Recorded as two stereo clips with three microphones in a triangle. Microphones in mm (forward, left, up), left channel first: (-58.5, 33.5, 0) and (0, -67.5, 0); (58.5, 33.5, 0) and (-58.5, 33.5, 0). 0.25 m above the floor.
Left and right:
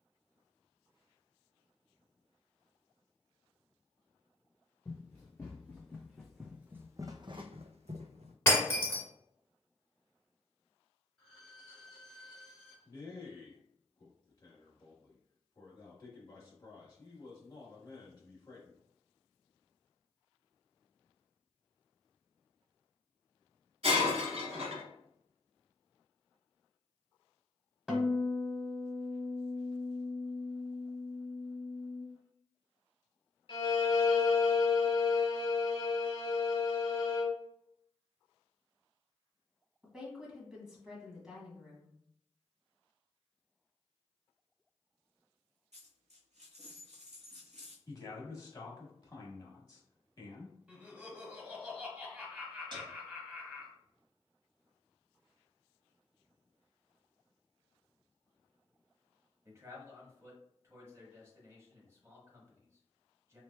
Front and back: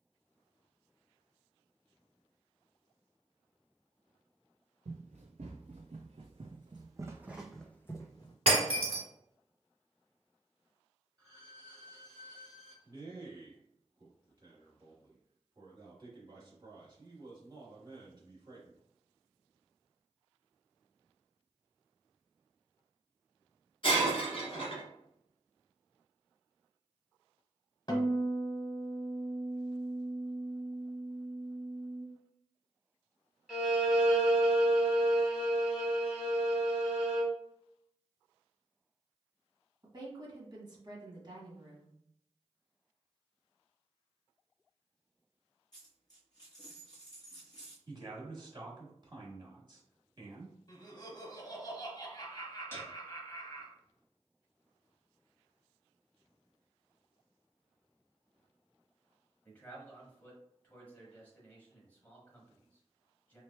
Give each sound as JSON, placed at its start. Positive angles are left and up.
{"t": 4.8, "sound": "running footsteps", "azimuth_deg": -170, "distance_m": 1.5}
{"t": 8.5, "sound": "breaking glass", "azimuth_deg": -175, "distance_m": 1.4}
{"t": 11.2, "sound": "a violin", "azimuth_deg": -165, "distance_m": 1.9}
{"t": 12.8, "sound": "a man speaking", "azimuth_deg": 155, "distance_m": 1.3}
{"t": 23.8, "sound": "breaking glass", "azimuth_deg": -35, "distance_m": 1.4}
{"t": 27.9, "sound": "a guitar", "azimuth_deg": 20, "distance_m": 0.9}
{"t": 33.5, "sound": "a violin", "azimuth_deg": 100, "distance_m": 0.9}
{"t": 39.8, "sound": "a woman speaking", "azimuth_deg": -145, "distance_m": 1.5}
{"t": 45.7, "sound": "a dropped coin", "azimuth_deg": -55, "distance_m": 1.4}
{"t": 47.9, "sound": "a man speaking", "azimuth_deg": 160, "distance_m": 1.4}
{"t": 50.7, "sound": "laughter", "azimuth_deg": 10, "distance_m": 1.1}
{"t": 52.7, "sound": "a piano", "azimuth_deg": -60, "distance_m": 1.6}
{"t": 59.5, "sound": "a man speaking", "azimuth_deg": -50, "distance_m": 1.3}